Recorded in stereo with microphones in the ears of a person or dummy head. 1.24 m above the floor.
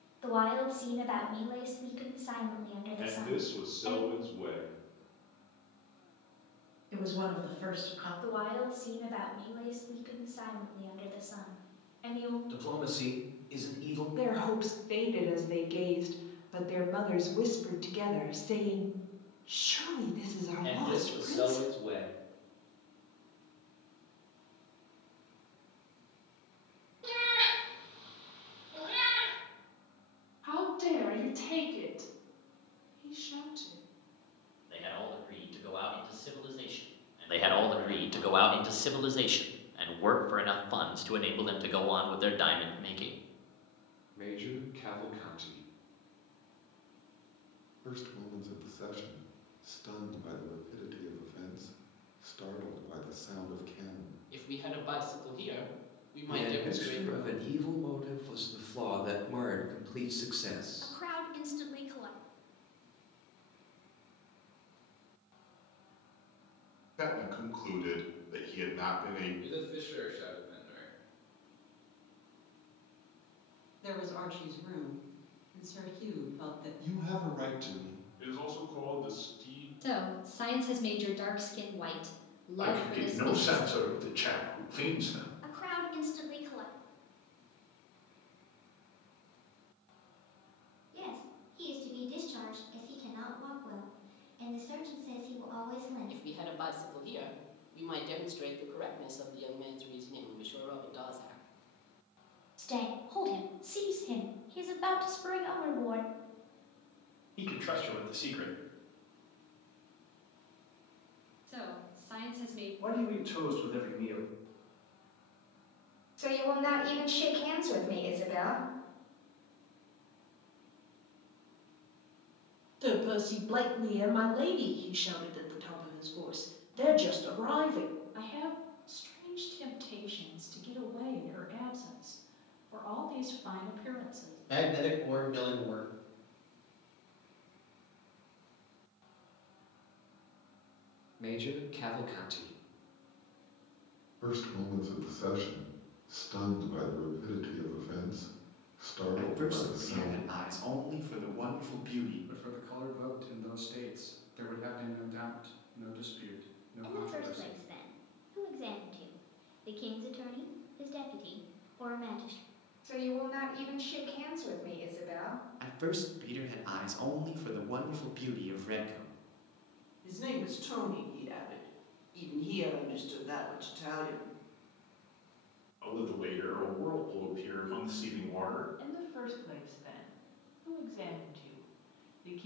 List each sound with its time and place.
0.2 s a woman speaking: 30° left (ahead or behind), 1.0 m
3.0 s a man speaking: 5° left (ahead or behind), 0.5 m
6.9 s a woman speaking: 45° right (ahead or behind), 0.8 m
8.2 s a woman speaking: 55° left (ahead or behind), 1.4 m
12.5 s a man speaking: 80° left, 1.5 m
14.2 s a woman speaking: 70° left (ahead or behind), 1.1 m
20.6 s a man speaking: 60° left (ahead or behind), 1.0 m
27.0 s a cat meowing: 35° right (ahead or behind), 1.0 m
30.4 s a woman speaking: 70° left (ahead or behind), 1.9 m
34.7 s a man speaking: 40° left (ahead or behind), 1.2 m
37.3 s a man speaking: 85° left, 0.5 m
44.1 s a man speaking: 50° left (ahead or behind), 0.7 m
47.8 s a man speaking: 40° left (ahead or behind), 0.9 m
54.3 s a woman speaking: 40° left (ahead or behind), 0.9 m
56.3 s a man speaking: 5° left (ahead or behind), 0.6 m
60.8 s a woman speaking: 35° left (ahead or behind), 0.5 m
67.0 s a man speaking: 55° left (ahead or behind), 1.3 m
69.4 s a man speaking: 55° right (ahead or behind), 0.9 m
73.8 s a woman speaking: 85° left, 1.5 m
76.8 s a man speaking: 50° right (ahead or behind), 1.0 m
78.2 s a man speaking: 60° left (ahead or behind), 1.4 m
79.8 s a woman speaking: 35° left (ahead or behind), 0.6 m
82.6 s a man speaking: 70° left (ahead or behind), 1.8 m
85.4 s a woman speaking: 65° left (ahead or behind), 1.3 m
90.9 s a woman speaking: 70° right (ahead or behind), 1.1 m
96.1 s a woman speaking: 75° left (ahead or behind), 1.1 m
102.6 s a woman speaking: 5° left (ahead or behind), 0.8 m
107.4 s a man speaking: 55° left (ahead or behind), 1.2 m
111.5 s a woman speaking: 15° right (ahead or behind), 0.9 m
112.8 s a man speaking: 65° left (ahead or behind), 1.6 m
116.2 s a woman speaking: 50° left (ahead or behind), 1.3 m
122.8 s a woman speaking: 35° right (ahead or behind), 0.9 m
128.1 s a woman speaking: 60° right (ahead or behind), 0.9 m
134.5 s a man speaking: 80° left, 1.9 m
141.2 s a man speaking: 25° left (ahead or behind), 0.8 m
144.2 s a man speaking: 60° left (ahead or behind), 1.3 m
149.2 s a man speaking: 40° right (ahead or behind), 0.7 m
152.3 s a man speaking: 45° right (ahead or behind), 0.6 m
156.8 s a woman speaking: 10° right (ahead or behind), 0.6 m
162.8 s a woman speaking: 80° left, 2.0 m
165.6 s a man speaking: 70° right (ahead or behind), 0.5 m
170.0 s a woman speaking: 45° left (ahead or behind), 0.9 m
175.8 s a man speaking: 75° left (ahead or behind), 1.2 m
178.8 s a woman speaking: 40° left (ahead or behind), 1.1 m